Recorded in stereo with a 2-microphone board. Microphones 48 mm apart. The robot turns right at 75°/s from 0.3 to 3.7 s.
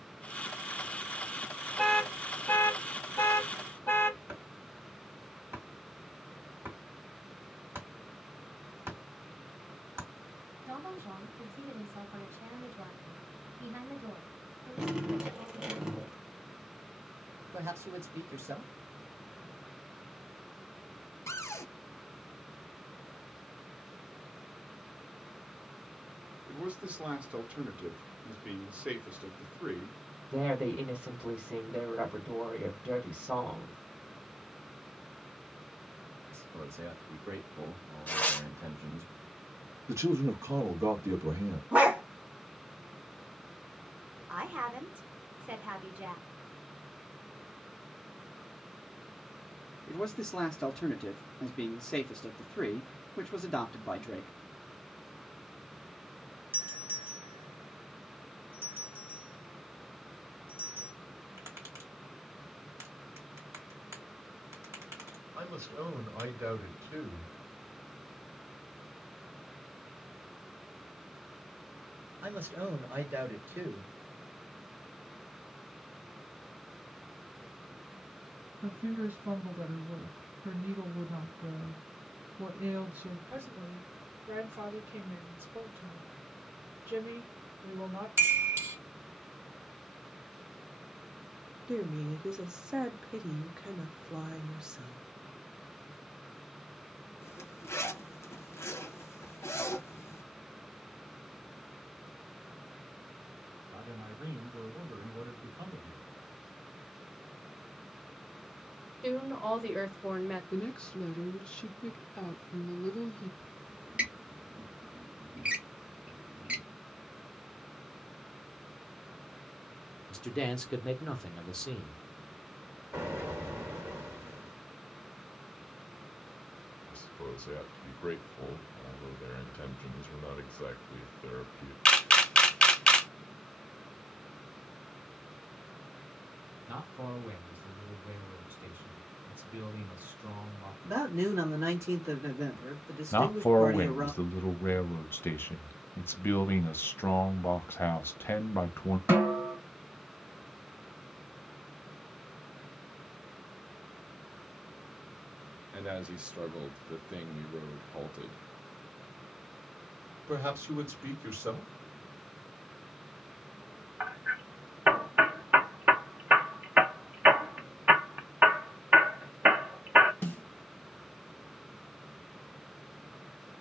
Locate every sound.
1.8 s an alarm: 10° right (ahead or behind), 0.6 m; by 4.2 s 45° left (ahead or behind), 0.6 m
4.3 s chopping: 65° right (ahead or behind), 1.7 m
10.7 s a woman speaking: 70° right (ahead or behind), 1.7 m
14.8 s dripping: 15° right (ahead or behind), 1.0 m
17.5 s a man speaking: 70° right (ahead or behind), 1.0 m
21.3 s a cupboard door: 80° left, 0.5 m
26.5 s a man speaking: 25° right (ahead or behind), 0.9 m
30.3 s a woman speaking: 20° right (ahead or behind), 0.9 m
36.3 s a man speaking: 70° right (ahead or behind), 0.8 m
38.1 s tearing paper: 35° left (ahead or behind), 0.6 m
39.9 s a man speaking: 80° right, 1.0 m
41.7 s a dog barking: 30° right (ahead or behind), 0.8 m
44.3 s a woman speaking: 30° right (ahead or behind), 0.8 m
49.9 s a man speaking: 10° left (ahead or behind), 0.5 m
56.5 s a doorbell: 40° right (ahead or behind), 1.4 m
61.4 s tapping: 70° right (ahead or behind), 1.8 m
65.3 s a man speaking: 65° right (ahead or behind), 1.6 m
72.2 s a man speaking: 45° right (ahead or behind), 1.0 m
78.6 s a woman speaking: 45° right (ahead or behind), 1.6 m
83.3 s a woman speaking: 60° right (ahead or behind), 1.4 m
88.2 s a chime: 70° right (ahead or behind), 1.7 m
91.7 s a woman speaking: 15° right (ahead or behind), 0.6 m
97.2 s a zipper: 70° left (ahead or behind), 0.6 m
103.7 s a man speaking: 70° right (ahead or behind), 1.6 m
109.0 s a woman speaking: 5° right (ahead or behind), 0.9 m
110.5 s a woman speaking: 20° left (ahead or behind), 0.5 m
113.4 s a squeak: 25° right (ahead or behind), 0.8 m
120.1 s a man speaking: 15° left (ahead or behind), 0.7 m
122.9 s an explosion: 60° right (ahead or behind), 1.3 m
126.9 s a man speaking: 30° left (ahead or behind), 0.8 m
131.8 s a camera shutter: 20° left (ahead or behind), 0.6 m
136.7 s a man speaking: 40° right (ahead or behind), 1.5 m
140.8 s a man speaking: 80° right, 1.5 m
143.1 s a man speaking: 55° left (ahead or behind), 0.5 m
149.1 s a snare drum: 55° right (ahead or behind), 1.6 m
155.7 s a man speaking: 20° right (ahead or behind), 0.6 m
160.3 s a man speaking: 65° right (ahead or behind), 1.5 m
164.0 s hammering: 40° right (ahead or behind), 0.6 m
170.2 s a snare drum: 40° left (ahead or behind), 1.0 m